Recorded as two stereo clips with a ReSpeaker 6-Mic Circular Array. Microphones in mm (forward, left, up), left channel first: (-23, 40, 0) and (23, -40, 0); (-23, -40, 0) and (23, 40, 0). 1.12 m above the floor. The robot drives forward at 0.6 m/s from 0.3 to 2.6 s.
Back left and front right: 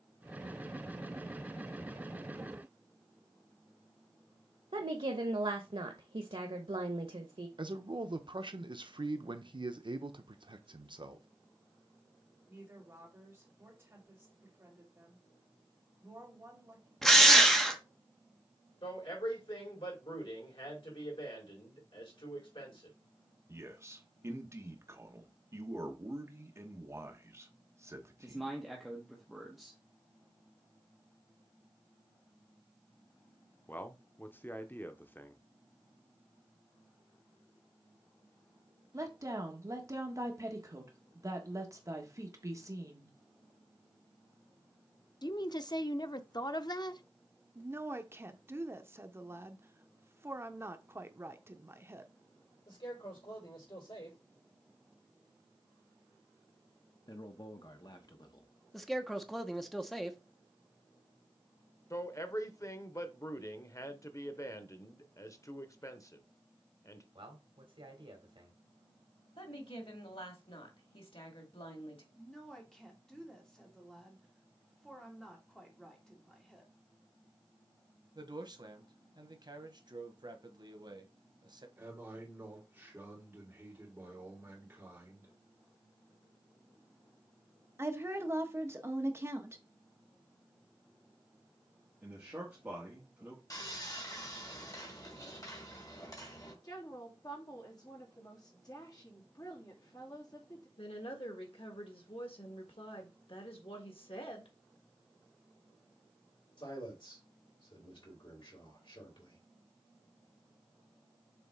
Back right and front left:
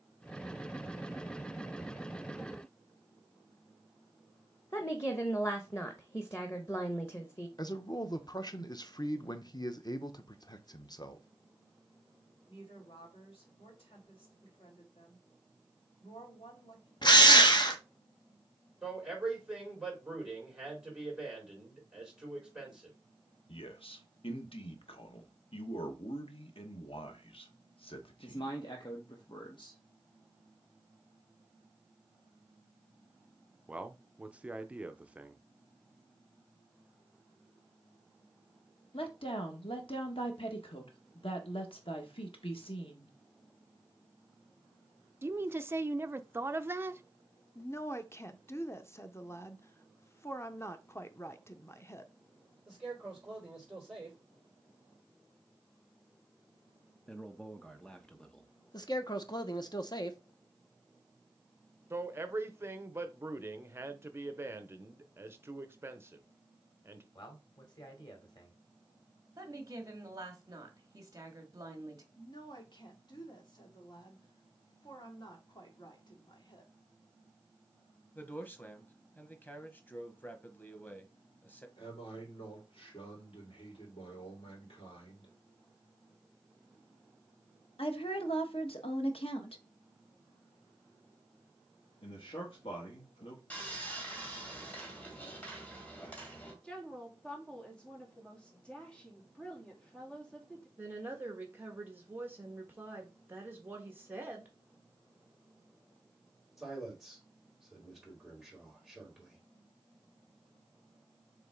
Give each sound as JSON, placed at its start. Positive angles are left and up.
{"t": 4.7, "sound": "a woman speaking", "azimuth_deg": -60, "distance_m": 0.8}
{"t": 7.6, "sound": "a man speaking", "azimuth_deg": -80, "distance_m": 0.7}
{"t": 12.5, "sound": "a woman speaking", "azimuth_deg": -125, "distance_m": 3.5}
{"t": 17.0, "sound": "a drill", "azimuth_deg": -155, "distance_m": 1.2}
{"t": 18.8, "sound": "a man speaking", "azimuth_deg": 140, "distance_m": 4.0}
{"t": 23.5, "sound": "a man speaking", "azimuth_deg": -120, "distance_m": 1.2}
{"t": 28.2, "sound": "a man speaking", "azimuth_deg": -150, "distance_m": 1.1}
{"t": 33.7, "sound": "a man speaking", "azimuth_deg": 110, "distance_m": 0.5}
{"t": 38.9, "sound": "a woman speaking", "azimuth_deg": -115, "distance_m": 1.5}
{"t": 45.2, "sound": "a woman speaking", "azimuth_deg": 115, "distance_m": 0.5}
{"t": 47.5, "sound": "a woman speaking", "azimuth_deg": -90, "distance_m": 0.7}
{"t": 52.6, "sound": "a man speaking", "azimuth_deg": 140, "distance_m": 4.0}
{"t": 57.1, "sound": "a man speaking", "azimuth_deg": 160, "distance_m": 0.7}
{"t": 58.7, "sound": "a man speaking", "azimuth_deg": -155, "distance_m": 1.0}
{"t": 61.9, "sound": "a man speaking", "azimuth_deg": 105, "distance_m": 0.8}
{"t": 67.2, "sound": "a man speaking", "azimuth_deg": -80, "distance_m": 3.0}
{"t": 69.4, "sound": "a woman speaking", "azimuth_deg": 110, "distance_m": 1.9}
{"t": 72.2, "sound": "a woman speaking", "azimuth_deg": -155, "distance_m": 2.5}
{"t": 78.2, "sound": "a man speaking", "azimuth_deg": -55, "distance_m": 1.0}
{"t": 81.8, "sound": "a man speaking", "azimuth_deg": -130, "distance_m": 3.5}
{"t": 87.8, "sound": "a woman speaking", "azimuth_deg": -120, "distance_m": 1.2}
{"t": 92.0, "sound": "a man speaking", "azimuth_deg": -130, "distance_m": 1.9}
{"t": 93.5, "sound": "sawing", "azimuth_deg": 165, "distance_m": 2.5}
{"t": 96.6, "sound": "a woman speaking", "azimuth_deg": 160, "distance_m": 2.5}
{"t": 100.8, "sound": "a woman speaking", "azimuth_deg": 130, "distance_m": 1.5}
{"t": 106.6, "sound": "a man speaking", "azimuth_deg": 150, "distance_m": 4.0}